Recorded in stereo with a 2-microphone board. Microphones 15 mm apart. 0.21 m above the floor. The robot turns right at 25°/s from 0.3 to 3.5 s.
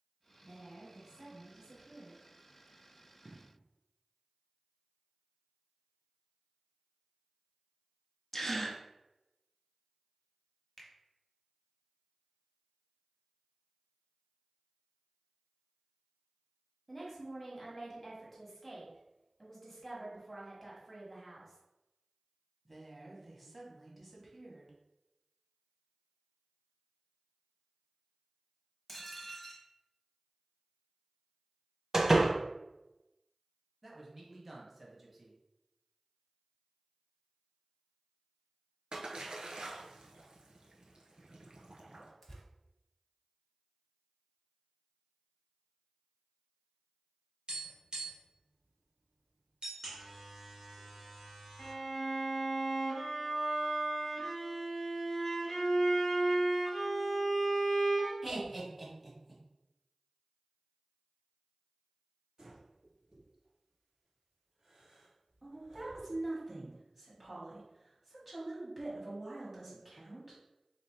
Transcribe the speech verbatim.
There, it suddenly disappeared. The next morning, I made an effort to escape and was discovered before I had got free of the house. There, they suddenly disappeared. That was neatly done, said the gypsy. Oh, that was nothing, said Polly. Such a little bit of a while doesn't count.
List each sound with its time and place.
0.4 s a woman speaking: 30° right (ahead or behind), 1.6 m; by 2.3 s 25° right (ahead or behind), 1.6 m
3.2 s an explosion: 20° right (ahead or behind), 0.5 m
8.3 s a gasp: 20° left (ahead or behind), 0.6 m
10.8 s a finger snap: 20° left (ahead or behind), 1.0 m
16.9 s a woman speaking: 20° left (ahead or behind), 1.2 m
22.6 s a woman speaking: 5° left (ahead or behind), 1.1 m
28.9 s dishes clattering: 15° left (ahead or behind), 0.7 m
31.9 s a door slam: 25° right (ahead or behind), 0.7 m
33.8 s a man speaking: 10° right (ahead or behind), 1.0 m
38.9 s a splash: 80° right, 0.8 m
42.2 s tearing paper: 15° left (ahead or behind), 1.0 m
47.5 s tapping: 75° right (ahead or behind), 1.6 m
49.8 s a buzzer: 30° right (ahead or behind), 2 m
51.6 s a violin: 35° left (ahead or behind), 1.1 m
58.2 s laughter: 5° right (ahead or behind), 1.5 m
62.4 s breathing: 55° right (ahead or behind), 1.8 m
65.4 s a woman speaking: 15° right (ahead or behind), 1.5 m